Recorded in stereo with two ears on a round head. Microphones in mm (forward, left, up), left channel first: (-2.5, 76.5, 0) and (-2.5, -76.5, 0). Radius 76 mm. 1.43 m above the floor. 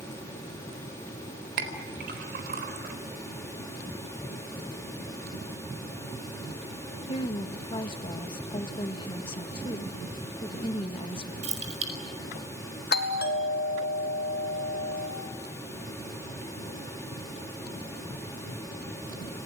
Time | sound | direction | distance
1.6 | a clink | 60° right (ahead or behind) | 3.5 m
7.1 | a woman speaking | 30° left (ahead or behind) | 1.6 m
11.4 | keys jangling | 40° right (ahead or behind) | 5 m
12.9 | a doorbell | 60° left (ahead or behind) | 2 m